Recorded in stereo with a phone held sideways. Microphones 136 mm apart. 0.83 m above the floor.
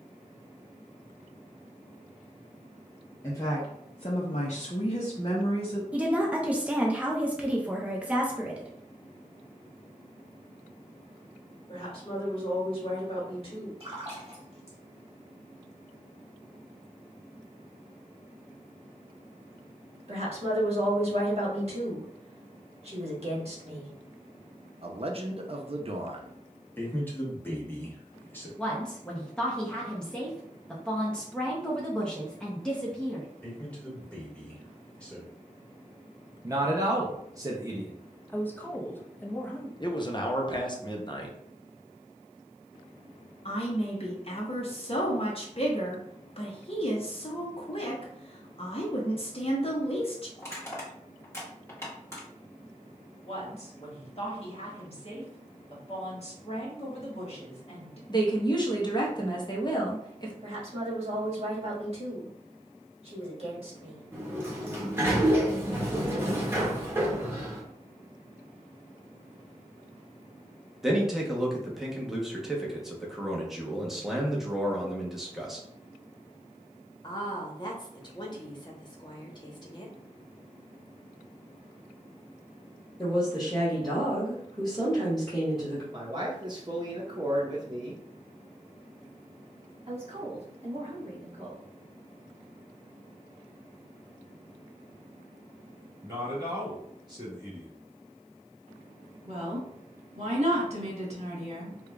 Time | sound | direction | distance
3.2 | a woman speaking | 20° left (ahead or behind) | 0.9 m
5.9 | a woman speaking | 10° right (ahead or behind) | 0.6 m
11.7 | a woman speaking | 40° left (ahead or behind) | 1.7 m
13.8 | a splash | 45° right (ahead or behind) | 1.3 m
20.1 | a woman speaking | 50° right (ahead or behind) | 1.4 m
24.8 | a man speaking | 45° right (ahead or behind) | 0.6 m
26.8 | a man speaking | 15° left (ahead or behind) | 1.1 m
28.6 | a woman speaking | 5° left (ahead or behind) | 0.7 m
33.4 | a man speaking | 10° left (ahead or behind) | 1.6 m
36.4 | a man speaking | 25° right (ahead or behind) | 0.5 m
38.3 | a woman speaking | 15° left (ahead or behind) | 0.7 m
39.8 | a man speaking | 35° left (ahead or behind) | 0.7 m
43.5 | a woman speaking | 45° left (ahead or behind) | 0.7 m
50.4 | crushing | 20° left (ahead or behind) | 1.3 m
53.2 | a woman speaking | 50° left (ahead or behind) | 1.5 m
58.1 | a woman speaking | 30° left (ahead or behind) | 0.9 m
60.4 | a woman speaking | 45° right (ahead or behind) | 1.5 m
64.1 | a sliding door | 15° right (ahead or behind) | 0.9 m
70.8 | a man speaking | 5° right (ahead or behind) | 0.9 m
77.0 | a woman speaking | 30° left (ahead or behind) | 0.9 m
83.0 | a woman speaking | centre (ahead or behind) | 1.4 m
85.9 | a man speaking | 35° right (ahead or behind) | 0.8 m
89.9 | a woman speaking | 50° right (ahead or behind) | 1.8 m
96.0 | a man speaking | 30° right (ahead or behind) | 1.9 m
99.3 | a woman speaking | 55° right (ahead or behind) | 1.7 m